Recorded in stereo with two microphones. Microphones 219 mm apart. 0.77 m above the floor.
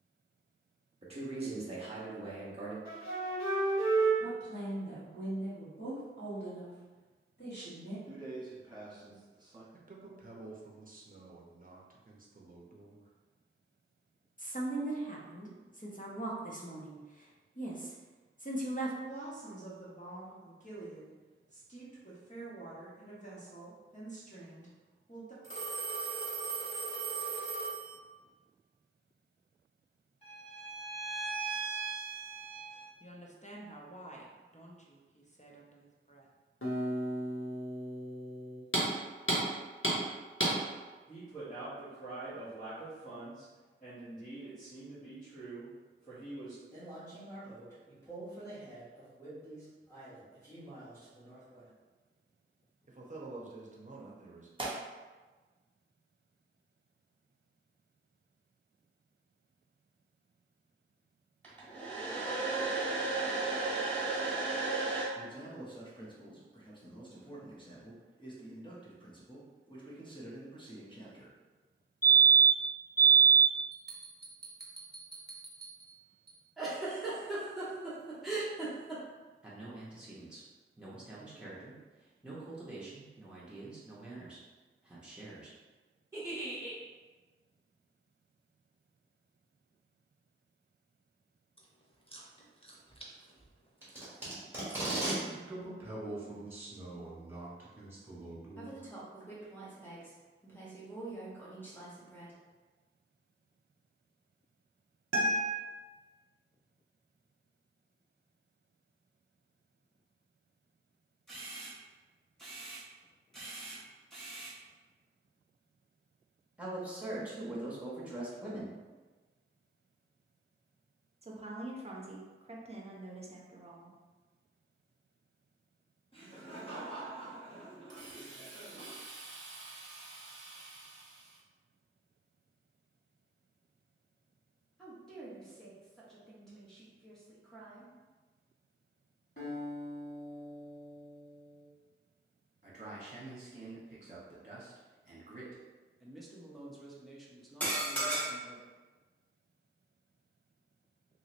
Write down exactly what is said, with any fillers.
For two reasons, they hided away and guarded. Our plan that when they were both old enough, they should marry. Two days had passed since the sun picked up a pebble from the snow and knocked against the low door. Something that happened since our walk this morning. Yes, since you left. The blossoms of the balm of Gilead, steeped with fair water in a vessel, then strained, will die. You understand her why, don't you? He said under his breath. He put out the cry of lack of funds, and indeed it seemed to be true, for he was. Then launching our boat, we pulled for the head of Whibley's Island, a few miles to the northwest. If Othello loves Desdemona, there is. An example of such principles, perhaps the most important example, is the inductive principle, which we considered in the preceding chapter. Have no antecedents, no established character, no cultivation, no ideas, no manners. Have shares. Picked up a pebble from the snow and knocked against the low door. Over the top with whipped whites of eggs and place a raw yolk on each slice of bread. How absurd, too, were those overdressed women. So Polly and Phronsie crept in unnoticed after all. How dare you say such a thing to me, she fiercely cried. A dry chamois skin picks up the dust and grit. And Mister Malone's resignation was not only a lesson of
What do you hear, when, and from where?
1.0 s a man speaking: 30° right (ahead or behind), 0.8 m
2.9 s a flute: 40° left (ahead or behind), 1.8 m
4.2 s a woman speaking: 50° left (ahead or behind), 1.6 m
8.1 s a man speaking: 20° right (ahead or behind), 1.0 m
9.7 s a man speaking: 40° right (ahead or behind), 0.6 m
14.4 s a woman speaking: 35° left (ahead or behind), 0.6 m
19.1 s a woman speaking: 35° left (ahead or behind), 1.1 m
25.4 s a phone ringing: 70° left (ahead or behind), 0.9 m
30.2 s a violin: 30° left (ahead or behind), 1.9 m
33.0 s a woman speaking: 35° left (ahead or behind), 0.6 m
36.6 s a guitar: 70° left (ahead or behind), 0.7 m
38.7 s hammering: 65° left (ahead or behind), 0.8 m
41.1 s a man speaking: 35° left (ahead or behind), 1.3 m
46.7 s a man speaking: 10° left (ahead or behind), 1.0 m
52.9 s a man speaking: 35° right (ahead or behind), 0.6 m
54.6 s tearing paper: 25° right (ahead or behind), 0.6 m
61.4 s a hair dryer: 5° left (ahead or behind), 1.2 m
65.2 s a man speaking: 20° left (ahead or behind), 0.8 m
72.0 s a fire alarm: 10° left (ahead or behind), 1.9 m
73.7 s a bell: 50° right (ahead or behind), 0.7 m
76.6 s a giggle: centre (ahead or behind), 0.9 m
79.4 s a man speaking: 5° right (ahead or behind), 0.7 m
86.1 s a giggle: 15° right (ahead or behind), 1.1 m
91.6 s chewing: 25° left (ahead or behind), 0.5 m
93.8 s tape being pulled: 10° right (ahead or behind), 1.4 m
95.3 s a man speaking: 10° right (ahead or behind), 1.3 m
98.6 s a woman speaking: 10° left (ahead or behind), 1.0 m
105.1 s a guitar: 80° right, 0.7 m
111.3 s a camera shutter: centre (ahead or behind), 1.1 m
116.6 s a man speaking: 5° right (ahead or behind), 1.0 m
121.2 s a woman speaking: 30° right (ahead or behind), 0.6 m
126.1 s laughter: 25° left (ahead or behind), 1.3 m
127.9 s a hiss: 60° right (ahead or behind), 0.7 m
134.8 s a woman speaking: centre (ahead or behind), 0.9 m
139.4 s a guitar: 45° left (ahead or behind), 1.6 m
142.6 s a man speaking: 35° right (ahead or behind), 0.9 m
146.0 s a man speaking: centre (ahead or behind), 0.6 m
147.6 s dishes clattering: 5° left (ahead or behind), 0.8 m